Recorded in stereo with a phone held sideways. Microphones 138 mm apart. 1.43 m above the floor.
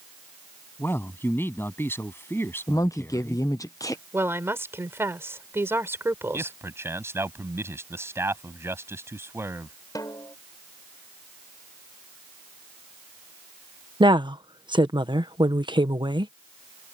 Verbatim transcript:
Well, you need not be so fierce. The monkey gave the image a kick. Well, I must confess, these are scruples. If perchance thou permittest the staff of justice to swerve. Now, said Mother, when we came away,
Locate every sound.
0.8 s a man speaking: 15° left (ahead or behind)
2.7 s a woman speaking: 25° left (ahead or behind)
4.1 s a woman speaking: 20° right (ahead or behind)
6.3 s a man speaking: 20° right (ahead or behind)
9.9 s a snare drum: 30° left (ahead or behind)
14.0 s a woman speaking: 35° right (ahead or behind)